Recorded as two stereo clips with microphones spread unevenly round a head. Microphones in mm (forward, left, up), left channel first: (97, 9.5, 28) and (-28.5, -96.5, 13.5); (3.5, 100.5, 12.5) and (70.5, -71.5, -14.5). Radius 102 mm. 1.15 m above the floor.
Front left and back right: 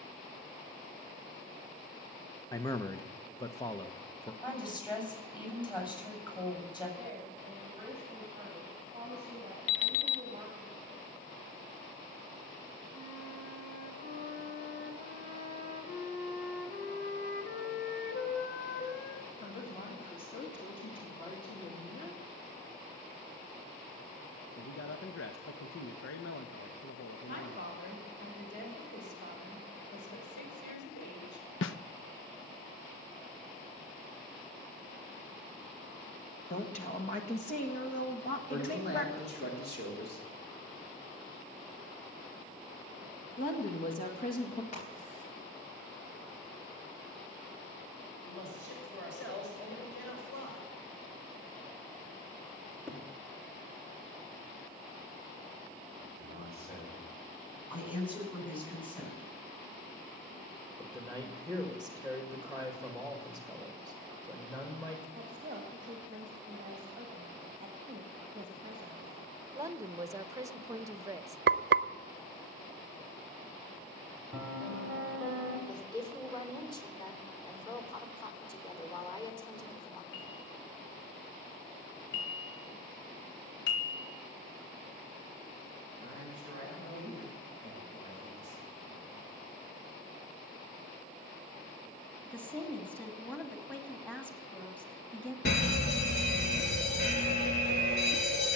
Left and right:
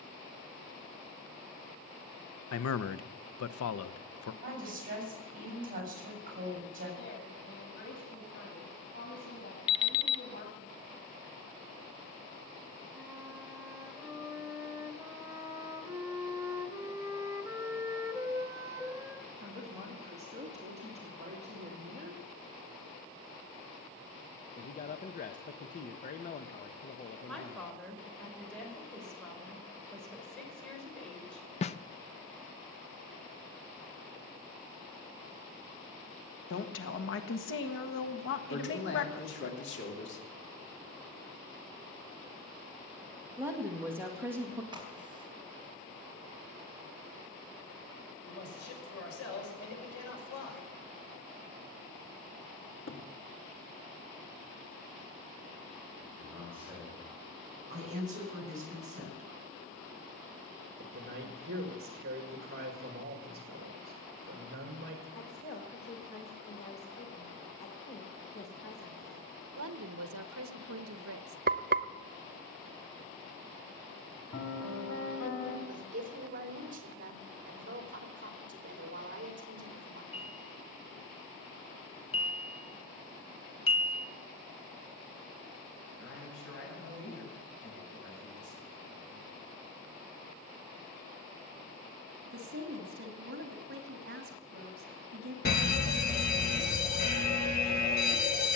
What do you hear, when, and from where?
2.5 s a man speaking: 115° left, 0.6 m
4.4 s a woman speaking: 25° right, 8 m
7.0 s a woman speaking: 155° left, 6 m
9.7 s an alarm clock: 75° left, 0.5 m
12.9 s a flute: 10° left, 2 m
19.4 s a woman speaking: 20° right, 2.5 m
24.6 s a man speaking: 60° left, 0.9 m
27.3 s a woman speaking: 25° left, 5.5 m
31.6 s a snare drum: 55° left, 0.6 m
36.5 s a woman speaking: 100° left, 1.6 m
38.5 s a man speaking: 85° left, 3 m
43.4 s a woman speaking: 5° left, 2 m
44.7 s a crack: straight ahead, 4 m
48.2 s a man speaking: 120° left, 5.5 m
52.6 s a cupboard door: 125° left, 2 m
56.0 s a man speaking: 10° left, 5.5 m
57.7 s a woman speaking: 20° right, 10 m
60.8 s a man speaking: 40° right, 2 m
65.2 s a woman speaking: 160° left, 1.8 m
69.5 s a woman speaking: 70° right, 0.9 m
71.5 s frying: 120° right, 0.6 m
74.3 s a piano: 130° left, 3 m
75.7 s a woman speaking: 25° right, 3.5 m
80.1 s a bell: 60° left, 2.5 m
86.0 s a man speaking: 105° left, 8.5 m
92.2 s a woman speaking: 40° right, 2.5 m
95.5 s a fire alarm: 75° left, 3 m